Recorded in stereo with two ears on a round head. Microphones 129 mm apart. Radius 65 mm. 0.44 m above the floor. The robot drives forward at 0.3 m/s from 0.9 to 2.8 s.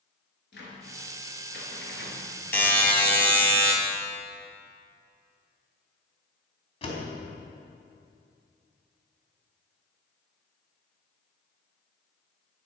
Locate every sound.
0.5 s a cupboard door: 85° left, 4 m
2.5 s a buzzer: 15° left (ahead or behind), 1.8 m; by 3.7 s 10° left (ahead or behind), 1.9 m
6.8 s a door slam: 40° left (ahead or behind), 3 m